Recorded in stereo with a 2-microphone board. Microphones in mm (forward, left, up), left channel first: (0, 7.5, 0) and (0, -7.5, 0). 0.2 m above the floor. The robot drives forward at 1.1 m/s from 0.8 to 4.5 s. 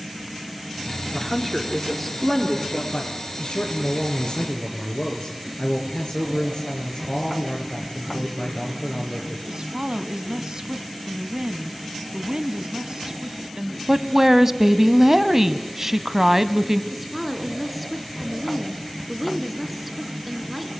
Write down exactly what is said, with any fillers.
The hunter is a splendid young knight. To shorten the long reciting of my woes, I will pass over in silence all the artifacts employed by Don Fernando to... The swallow is less swift than the wind. The wind is less swift than... But where is baby Larry? She cried, looking... The swallow is less swift than the wind. The wind is less swift than the lightning.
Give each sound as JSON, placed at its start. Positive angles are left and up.
{"t": 1.1, "sound": "a woman speaking", "side_deg": 5, "distance_m": 3.0}
{"t": 2.9, "sound": "a man speaking", "side_deg": 70, "distance_m": 4.0}
{"t": 9.5, "sound": "a woman speaking", "side_deg": -35, "distance_m": 1.3}
{"t": 13.9, "sound": "a woman speaking", "side_deg": -15, "distance_m": 1.1}
{"t": 16.9, "sound": "a woman speaking", "side_deg": 0, "distance_m": 2.5}